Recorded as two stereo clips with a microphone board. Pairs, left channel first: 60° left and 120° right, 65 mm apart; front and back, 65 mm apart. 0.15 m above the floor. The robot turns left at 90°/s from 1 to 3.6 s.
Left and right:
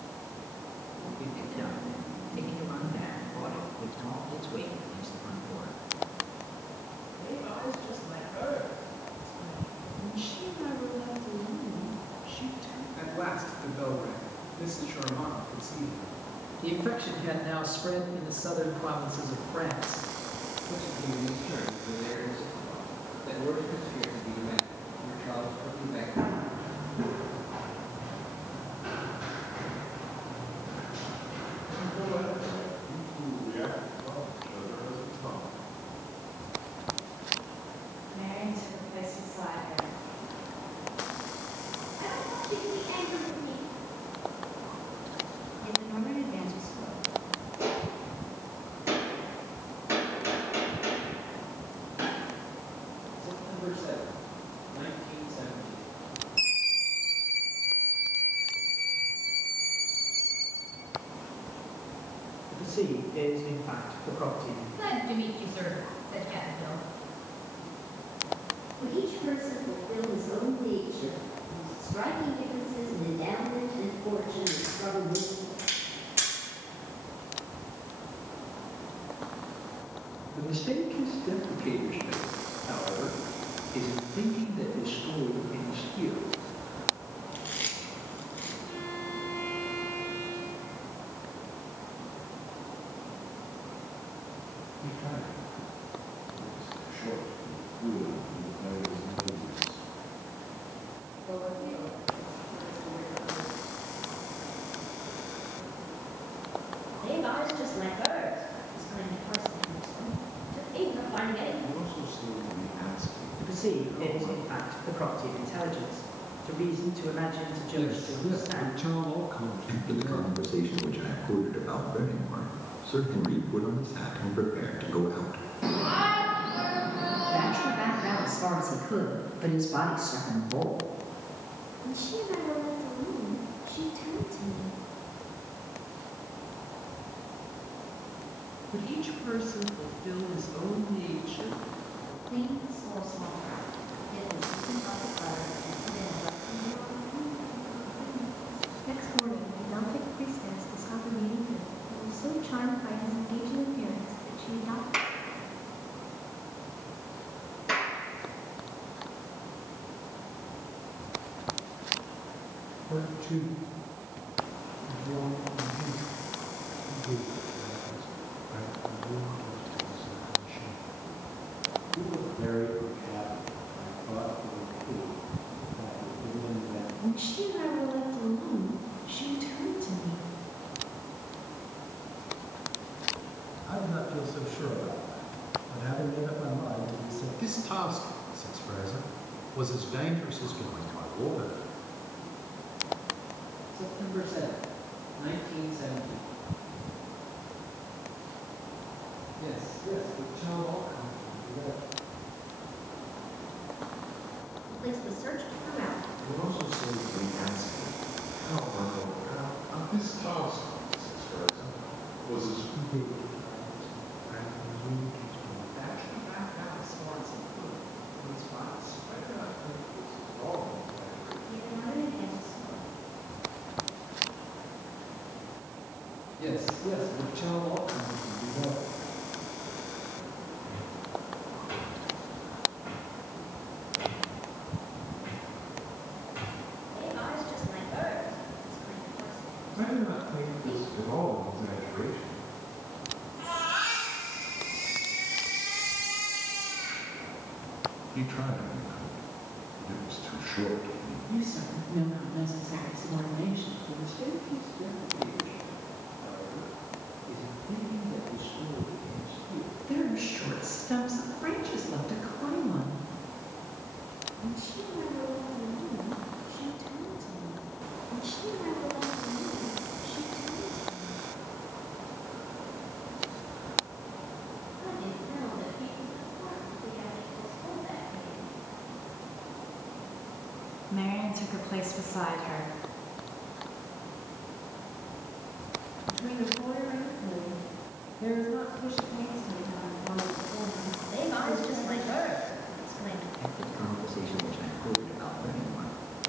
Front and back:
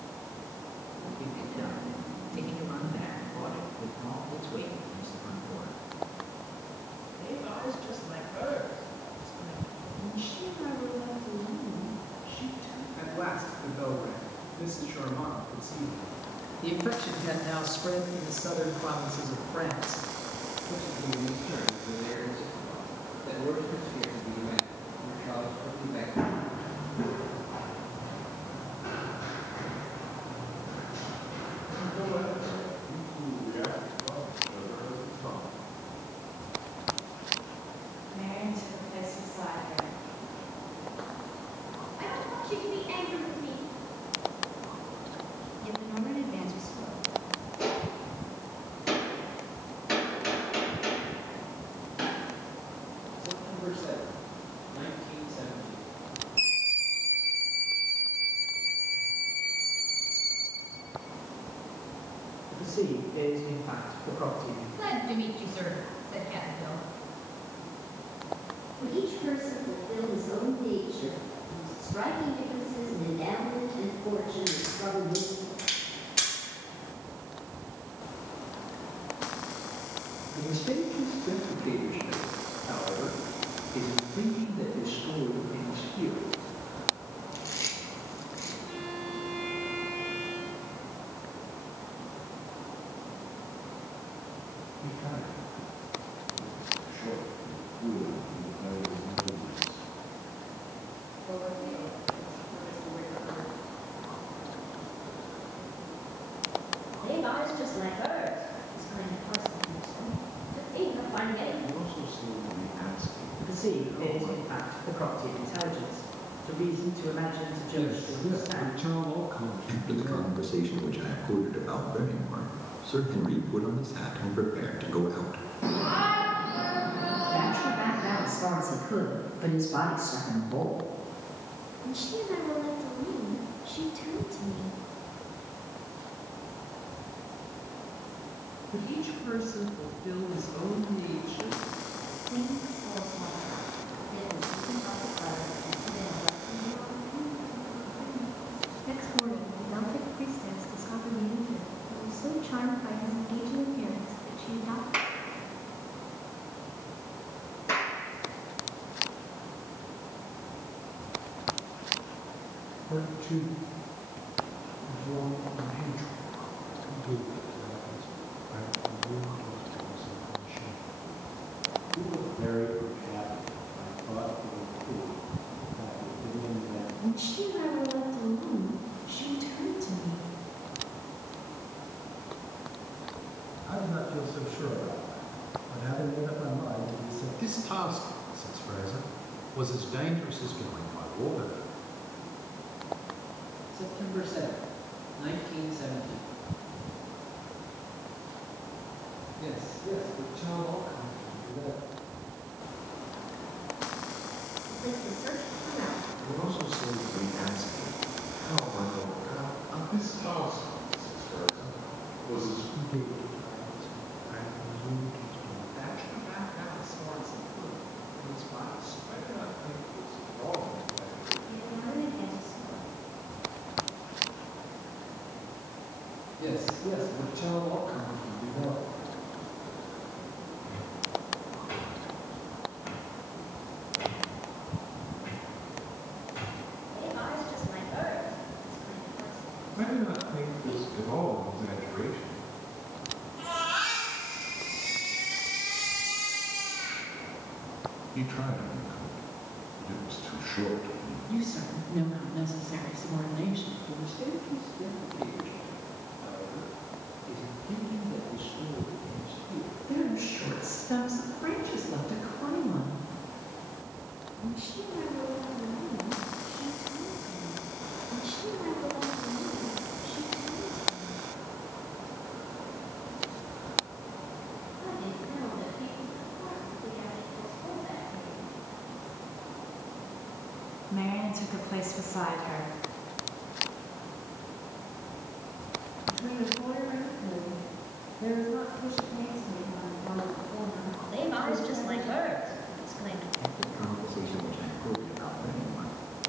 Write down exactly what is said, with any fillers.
Hope you picked it up. Taking a run back, caught it with all its weight against the front quarter. Hey guys, just like her. When she and I were left alone, she too. At last the bell rang. Missus Charmant could see them. The infection had now spread in the southern provinces of France. Which is the unique term for the areas that worship appear to be met, where Charles quickly back down. Marion took a place beside her. I don't want you to be angry with me. Yet the northern advance was slow. September seventh, nineteen seventy. The sea is, in fact, the property. Glad to meet you, sir, said Captain Bill. For each person fulfilled his own nature, the most striking differences in endowment and fortune were struggled with. The mistake is deprecator's make, however, is in thinking that destroying any skills. They guys just like her, exclaimed Parson Henderson. To think of forgetting. You also say the landscape. To see is, in fact, the property of intelligence. To reason, to imagine, to judge, yes, to understand. Yes, Charles all comes to the conversation which I have quoted about Barrymore. Sir Henry put on his hat and prepared to go out. Bachelor backed out as far as he could, but his body struck him whole. When she and I were left alone, she turned to me. But each person fulfill his own nature. Cleaned his horse while out, yet the reason of the other, and put in a weapon. Next morning, the Delphic priestess discovered the infant, and was so charmed by his engaging appearance that she adopted. Part two of Drama and Hatred. Engaged lines. I presume to stay self-ashamed. He was very unhappy and thought it a pity that he didn't invent. When she and I were left alone, she turned to me. I did not feel so sure about that, but having made up my mind to be sent. This task, says Fraser, was as dangerous as going by water. September seventh, nineteen seventeen. Yes, yes, but Charles Alcott can do that. The place was searched throughout. You also say the landscape. How or no? How? How? This task, says Fraser, was as engaged lines. I presume to stay. Bachelor backed out as far as he could, but his body. I do not think it was at all an exaggeration. Yet the northern advance was slow. Yes, yes, but Charles Alcott can do that. Hey guys, just like hers, exclaimed Parson Henderson. I do not think this at all an exaggeration. He tried on the coat, but it was too short. You, sir, know not necessary subordination. The mistake his deprecators make, however, is in thinking that destroyed any skill. There are short steps that French is left to climb on. When she and I were left alone, she turned to me. When she and I were left alone, she turned to me. I didn't know that people could part with the adjectives hold that meaning. Marion took a place beside her. Between the foyer and the pulling, there is not sufficient pains taken on the part of the former. They eyes just like hers, exclaimed. After the conversation which I have quoted about Barrymore,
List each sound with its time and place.
1.2 s a man speaking: 155° right, 1.5 m; by 5.8 s 10° right, 1.5 m
7.2 s a woman speaking: 100° left, 1.9 m
10.0 s a woman speaking: 40° right, 1.6 m
13.0 s a man speaking: 5° left, 1.7 m
16.6 s a man speaking: 70° right, 1.4 m
20.7 s a man speaking: 5° right, 2 m
26.2 s running footsteps: 85° right, 0.7 m; by 32.5 s 40° right, 4.5 m
31.6 s a man speaking: 30° right, 3.5 m
38.1 s a woman speaking: 85° right, 3 m
42.0 s a woman speaking: 115° right, 3 m
45.6 s a woman speaking: 65° left, 1.0 m
47.6 s a gunshot: 80° right, 3 m
53.2 s a man speaking: 75° right, 2.5 m
56.4 s a scream: 40° left, 2.5 m
62.5 s a man speaking: 5° left, 3 m
64.8 s a woman speaking: 150° right, 1.4 m
68.8 s a woman speaking: 95° right, 2.5 m
74.5 s a crack: 80° right, 3 m
80.3 s a man speaking: 20° right, 3.5 m
87.3 s chewing: 5° left, 0.7 m
88.7 s a violin: 70° left, 1.2 m
94.8 s a man speaking: 10° left, 3.5 m
101.3 s a woman speaking: 75° right, 2.5 m
107.0 s a woman speaking: 40° right, 3 m
111.6 s a man speaking: 50° left, 1.4 m
113.4 s a man speaking: 40° right, 3 m
117.8 s a man speaking: 155° left, 1.6 m
119.7 s a man speaking: 85° left, 1.3 m
125.6 s a shout: 40° right, 3 m
127.3 s a woman speaking: 45° right, 3.5 m
131.8 s a woman speaking: 100° right, 2.5 m
138.7 s a woman speaking: 15° right, 1.5 m
142.3 s a woman speaking: 5° left, 1.6 m
146.5 s a woman speaking: 35° left, 2 m
148.9 s a woman speaking: 50° left, 1.4 m
154.9 s a clap: 170° left, 0.8 m
157.7 s a clap: 25° right, 2.0 m
162.9 s a man speaking: 60° right, 2.5 m
166.9 s a man speaking: 175° left, 1.1 m
171.9 s a man speaking: 105° right, 1.3 m
177.0 s a woman speaking: straight ahead, 2 m
183.7 s a man speaking: 140° left, 1.4 m
187.4 s a man speaking: 165° right, 1.0 m
193.7 s a man speaking: 105° right, 1.4 m
199.4 s a man speaking: 105° right, 2.5 m
204.7 s a woman speaking: 20° left, 2.5 m
206.2 s a man speaking: 105° right, 2 m
209.9 s a man speaking: 15° left, 3 m
212.8 s a man speaking: 105° left, 2.0 m
215.7 s a woman speaking: 105° right, 2.5 m
219.1 s a man speaking: 85° right, 3 m
221.5 s a woman speaking: 10° left, 2.5 m
226.4 s a man speaking: 5° right, 3 m
230.6 s a cupboard door: 60° right, 2.5 m
236.9 s a woman speaking: 50° right, 2.5 m
239.8 s a man speaking: 115° right, 2.5 m
243.4 s a baby crying: 90° right, 3.5 m
248.2 s a man speaking: 65° right, 1.4 m
251.3 s a woman speaking: 85° right, 2 m
253.9 s a man speaking: 115° right, 3 m
259.9 s a woman speaking: 25° right, 3 m
264.4 s a woman speaking: 120° right, 3 m
268.1 s a woman speaking: 130° left, 1.1 m
274.8 s a woman speaking: 60° right, 2.5 m
280.9 s a woman speaking: 15° left, 1.3 m
286.1 s a woman speaking: 25° left, 2.5 m
291.1 s a woman speaking: 90° left, 2.0 m
293.4 s a man speaking: 5° right, 1.3 m